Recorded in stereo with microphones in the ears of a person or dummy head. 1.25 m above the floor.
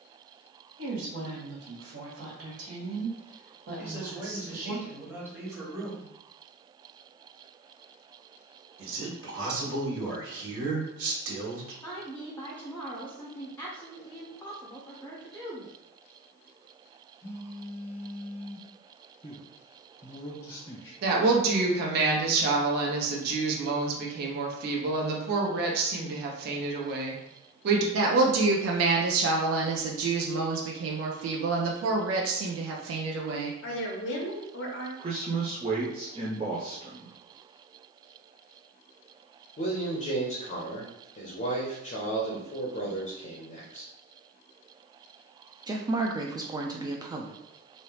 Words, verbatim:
Here's what I'm looking for, thought D'Artagnan. But he's as white as a sheet and will not leave her room. Is it possible you are here still? Find me by tomorrow something absolutely impossible for her to do. That will do, commanded Chauvelin as the Jew's moans became more feeble and the poor wretch seemed to have fainted away. Wait, that will do, commanded Chauvelin as the Jew's moans became more feeble and the poor wretch seemed to have fainted away. Are there women or are... Christmas waits in Boston. William James Connor, his wife, child, and four brothers came next. Jeff Margrave was born to be a poet.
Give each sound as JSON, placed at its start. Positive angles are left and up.
{"t": 0.8, "sound": "a woman speaking", "side_deg": -70, "distance_m": 1.7}
{"t": 3.8, "sound": "a man speaking", "side_deg": -10, "distance_m": 1.6}
{"t": 8.8, "sound": "a man speaking", "side_deg": -75, "distance_m": 1.9}
{"t": 11.8, "sound": "a woman speaking", "side_deg": 10, "distance_m": 0.7}
{"t": 17.2, "sound": "a phone buzzing", "side_deg": 10, "distance_m": 1.5}
{"t": 19.2, "sound": "a man speaking", "side_deg": 15, "distance_m": 0.5}
{"t": 21.0, "sound": "a woman speaking", "side_deg": -60, "distance_m": 1.0}
{"t": 27.9, "sound": "a woman speaking", "side_deg": -85, "distance_m": 0.6}
{"t": 33.6, "sound": "a woman speaking", "side_deg": 65, "distance_m": 1.1}
{"t": 35.0, "sound": "a man speaking", "side_deg": -30, "distance_m": 0.6}
{"t": 39.6, "sound": "a man speaking", "side_deg": 40, "distance_m": 0.7}
{"t": 45.7, "sound": "a woman speaking", "side_deg": -20, "distance_m": 0.5}